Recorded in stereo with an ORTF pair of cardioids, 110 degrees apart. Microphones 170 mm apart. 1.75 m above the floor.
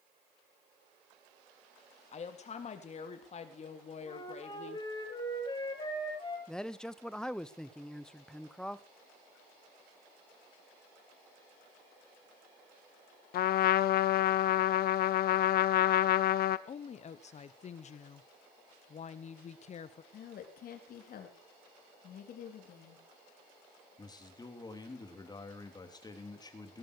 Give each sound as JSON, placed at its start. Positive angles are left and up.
{"t": 2.1, "sound": "a woman speaking", "azimuth_deg": 40, "distance_m": 3.5}
{"t": 4.0, "sound": "a flute", "azimuth_deg": 25, "distance_m": 9.0}
{"t": 6.5, "sound": "a man speaking", "azimuth_deg": 5, "distance_m": 0.9}
{"t": 13.3, "sound": "a trumpet", "azimuth_deg": 60, "distance_m": 0.9}
{"t": 16.7, "sound": "a woman speaking", "azimuth_deg": 40, "distance_m": 1.3}
{"t": 20.1, "sound": "a woman speaking", "azimuth_deg": 60, "distance_m": 3.5}
{"t": 24.0, "sound": "a man speaking", "azimuth_deg": 25, "distance_m": 3.5}